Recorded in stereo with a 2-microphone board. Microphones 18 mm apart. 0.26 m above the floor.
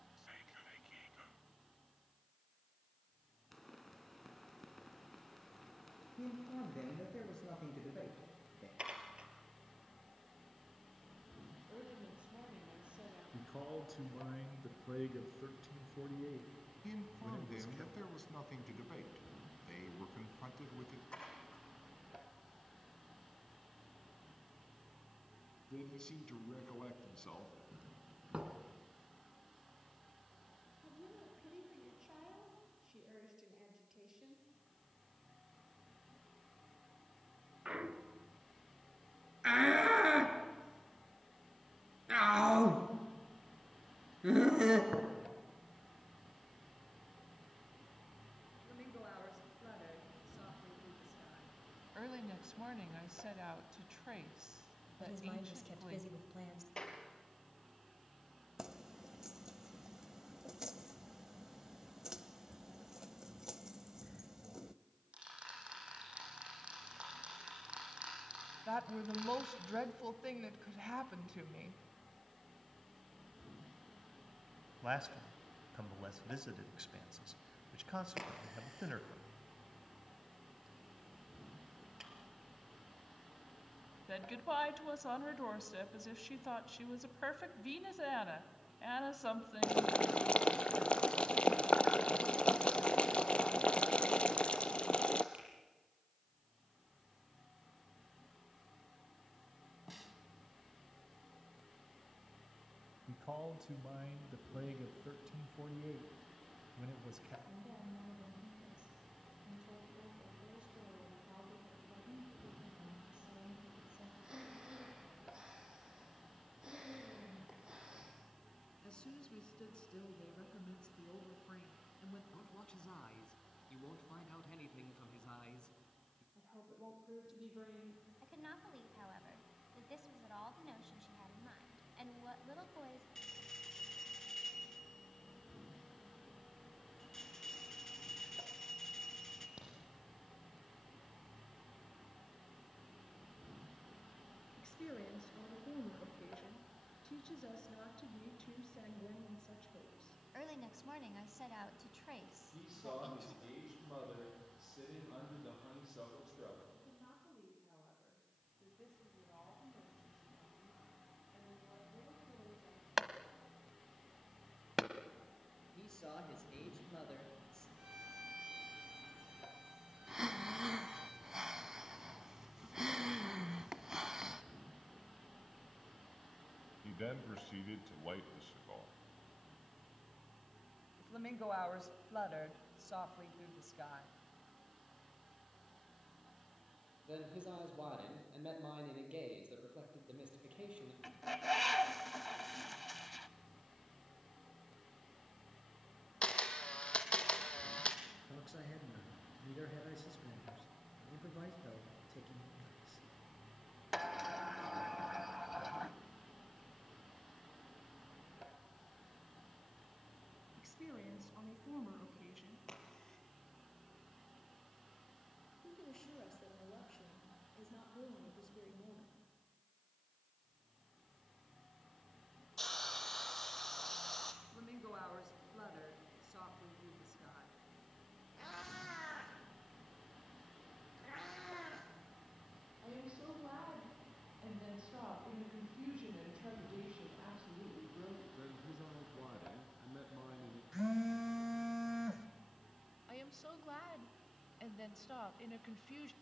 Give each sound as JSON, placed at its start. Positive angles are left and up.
{"t": 0.2, "sound": "whispering", "side_deg": -20, "distance_m": 1.0}
{"t": 3.5, "sound": "a pop", "side_deg": 10, "distance_m": 3.0}
{"t": 6.2, "sound": "a man speaking", "side_deg": 30, "distance_m": 4.0}
{"t": 8.8, "sound": "dishes clattering", "side_deg": -65, "distance_m": 3.5}
{"t": 11.7, "sound": "a woman speaking", "side_deg": -70, "distance_m": 6.0}
{"t": 13.3, "sound": "a man speaking", "side_deg": -10, "distance_m": 3.5}
{"t": 16.8, "sound": "a man speaking", "side_deg": 10, "distance_m": 2.5}
{"t": 21.1, "sound": "dishes clattering", "side_deg": 60, "distance_m": 9.0}
{"t": 25.7, "sound": "a man speaking", "side_deg": 40, "distance_m": 2.5}
{"t": 27.7, "sound": "a doorbell", "side_deg": -60, "distance_m": 3.0}
{"t": 30.8, "sound": "a woman speaking", "side_deg": -30, "distance_m": 6.0}
{"t": 37.6, "sound": "a clunk", "side_deg": -60, "distance_m": 0.6}
{"t": 39.4, "sound": "a shout", "side_deg": -40, "distance_m": 3.0}
{"t": 44.9, "sound": "tapping", "side_deg": -40, "distance_m": 4.0}
{"t": 48.6, "sound": "a woman speaking", "side_deg": -15, "distance_m": 4.0}
{"t": 52.0, "sound": "a woman speaking", "side_deg": -35, "distance_m": 1.2}
{"t": 55.0, "sound": "a woman speaking", "side_deg": -10, "distance_m": 1.5}
{"t": 56.8, "sound": "a clap", "side_deg": 40, "distance_m": 4.5}
{"t": 58.6, "sound": "keys jangling", "side_deg": -30, "distance_m": 0.7}
{"t": 64.0, "sound": "ticking", "side_deg": -80, "distance_m": 9.0}
{"t": 68.7, "sound": "a woman speaking", "side_deg": -35, "distance_m": 1.2}
{"t": 74.8, "sound": "a man speaking", "side_deg": -35, "distance_m": 1.3}
{"t": 78.2, "sound": "a crack", "side_deg": -25, "distance_m": 3.5}
{"t": 84.1, "sound": "a woman speaking", "side_deg": -5, "distance_m": 1.4}
{"t": 89.6, "sound": "boiling", "side_deg": 75, "distance_m": 1.2}
{"t": 95.3, "sound": "a finger snap", "side_deg": -75, "distance_m": 5.5}
{"t": 99.9, "sound": "a snare drum", "side_deg": -10, "distance_m": 2.0}
{"t": 103.1, "sound": "a man speaking", "side_deg": -30, "distance_m": 1.3}
{"t": 107.5, "sound": "a woman speaking", "side_deg": -65, "distance_m": 6.5}
{"t": 114.2, "sound": "breathing", "side_deg": -55, "distance_m": 6.5}
{"t": 118.8, "sound": "a woman speaking", "side_deg": 55, "distance_m": 3.0}
{"t": 122.3, "sound": "a man speaking", "side_deg": 55, "distance_m": 2.5}
{"t": 126.3, "sound": "a woman speaking", "side_deg": -30, "distance_m": 8.0}
{"t": 128.2, "sound": "a woman speaking", "side_deg": -20, "distance_m": 1.8}
{"t": 133.2, "sound": "a bell", "side_deg": 25, "distance_m": 3.0}
{"t": 139.6, "sound": "a crack", "side_deg": -65, "distance_m": 7.5}
{"t": 144.6, "sound": "a woman speaking", "side_deg": 35, "distance_m": 3.5}
{"t": 150.3, "sound": "a woman speaking", "side_deg": -10, "distance_m": 1.6}
{"t": 152.5, "sound": "a man speaking", "side_deg": -30, "distance_m": 8.0}
{"t": 156.7, "sound": "a woman speaking", "side_deg": 5, "distance_m": 6.5}
{"t": 163.0, "sound": "a clap", "side_deg": -5, "distance_m": 1.1}
{"t": 165.8, "sound": "a man speaking", "side_deg": 30, "distance_m": 4.5}
{"t": 167.8, "sound": "a violin", "side_deg": -40, "distance_m": 9.5}
{"t": 170.1, "sound": "breathing", "side_deg": -30, "distance_m": 1.0}
{"t": 176.8, "sound": "a man speaking", "side_deg": -5, "distance_m": 1.1}
{"t": 181.0, "sound": "a woman speaking", "side_deg": -5, "distance_m": 1.4}
{"t": 187.1, "sound": "a man speaking", "side_deg": -80, "distance_m": 6.5}
{"t": 191.0, "sound": "a bird", "side_deg": 0, "distance_m": 0.9}
{"t": 196.2, "sound": "a camera shutter", "side_deg": 85, "distance_m": 1.9}
{"t": 198.3, "sound": "a man speaking", "side_deg": 0, "distance_m": 4.0}
{"t": 203.9, "sound": "a sliding door", "side_deg": -10, "distance_m": 0.9}
{"t": 210.6, "sound": "a woman speaking", "side_deg": -10, "distance_m": 2.5}
{"t": 212.7, "sound": "a crack", "side_deg": 35, "distance_m": 2.5}
{"t": 215.6, "sound": "a woman speaking", "side_deg": 20, "distance_m": 6.0}
{"t": 222.6, "sound": "a hiss", "side_deg": 15, "distance_m": 2.0}
{"t": 224.4, "sound": "a woman speaking", "side_deg": -30, "distance_m": 2.5}
{"t": 228.4, "sound": "a cat meowing", "side_deg": 5, "distance_m": 6.0}
{"t": 232.8, "sound": "a woman speaking", "side_deg": -65, "distance_m": 9.0}
{"t": 238.3, "sound": "a man speaking", "side_deg": -35, "distance_m": 2.0}
{"t": 240.7, "sound": "a phone buzzing", "side_deg": -25, "distance_m": 1.9}
{"t": 243.1, "sound": "a woman speaking", "side_deg": 15, "distance_m": 1.0}